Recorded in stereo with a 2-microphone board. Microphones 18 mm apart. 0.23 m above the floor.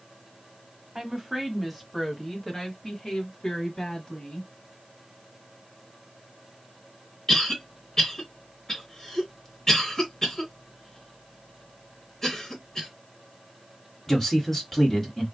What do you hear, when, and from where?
0.9 s a woman speaking: 30° right (ahead or behind), 1.3 m; by 4.5 s 50° left (ahead or behind), 1.7 m
7.3 s a cough: 20° left (ahead or behind), 1.9 m
14.1 s a man speaking: 15° left (ahead or behind), 1.0 m